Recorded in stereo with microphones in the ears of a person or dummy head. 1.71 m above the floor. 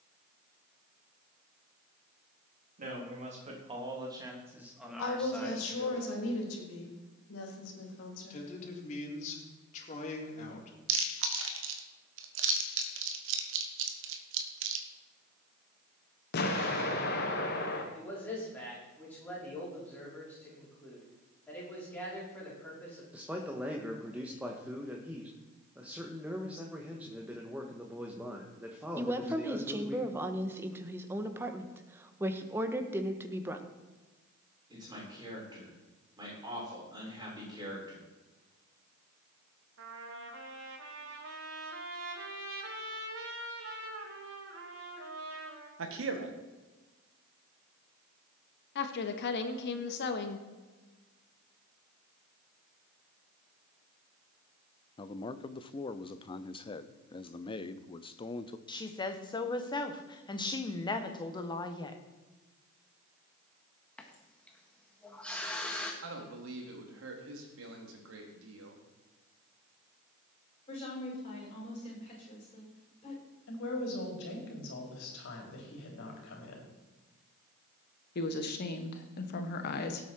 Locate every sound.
2.8 s a man speaking: 40° right (ahead or behind), 3.5 m; by 6.0 s 25° left (ahead or behind), 3 m
5.0 s a woman speaking: 85° left, 3.5 m
8.3 s a man speaking: 40° left (ahead or behind), 3.5 m
10.9 s chewing: 85° right, 1.5 m
16.3 s an explosion: 60° left (ahead or behind), 1.4 m
17.9 s a man speaking: 15° left (ahead or behind), 5.5 m
23.1 s a man speaking: 10° right (ahead or behind), 1.4 m
29.0 s a woman speaking: 15° right (ahead or behind), 1.2 m
34.7 s a man speaking: 20° right (ahead or behind), 6.5 m
39.8 s a trumpet: 70° right (ahead or behind), 2.5 m
45.8 s a man speaking: 85° right, 1.7 m
48.8 s a woman speaking: 65° left (ahead or behind), 1.7 m
55.0 s a man speaking: 30° left (ahead or behind), 0.7 m
58.7 s a woman speaking: 30° left (ahead or behind), 1.3 m
64.0 s a running tap: 10° left (ahead or behind), 1.6 m
66.0 s a man speaking: 85° right, 3 m
70.7 s a woman speaking: 40° left (ahead or behind), 7 m
73.5 s a woman speaking: 80° left, 4 m
78.2 s a woman speaking: 60° left (ahead or behind), 1.5 m